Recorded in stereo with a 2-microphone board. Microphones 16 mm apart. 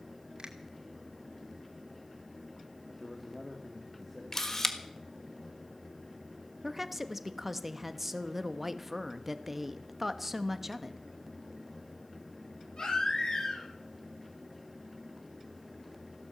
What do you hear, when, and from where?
0.4 s a finger snap: 85° right, 2.5 m
2.9 s a man speaking: 5° left (ahead or behind), 2 m
4.3 s a camera shutter: 20° left (ahead or behind), 1.5 m
6.6 s a woman speaking: 20° right (ahead or behind), 1.1 m
12.8 s a baby crying: 75° left (ahead or behind), 10 m